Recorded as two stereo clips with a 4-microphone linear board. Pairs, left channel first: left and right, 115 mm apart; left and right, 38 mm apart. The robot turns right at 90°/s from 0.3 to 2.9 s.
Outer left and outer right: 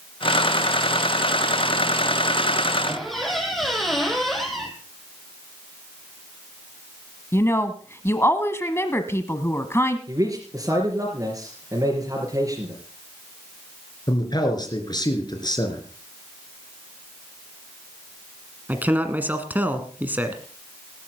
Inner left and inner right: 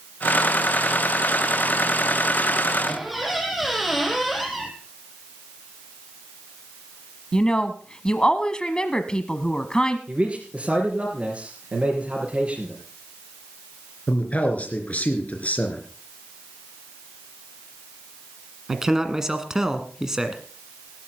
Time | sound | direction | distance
2.9 | a squeak | centre (ahead or behind) | 2.0 m
7.3 | a woman speaking | 25° left (ahead or behind) | 1.0 m
10.1 | a man speaking | 30° right (ahead or behind) | 3.5 m
14.1 | a man speaking | 40° left (ahead or behind) | 3 m
18.7 | a man speaking | 15° right (ahead or behind) | 1.6 m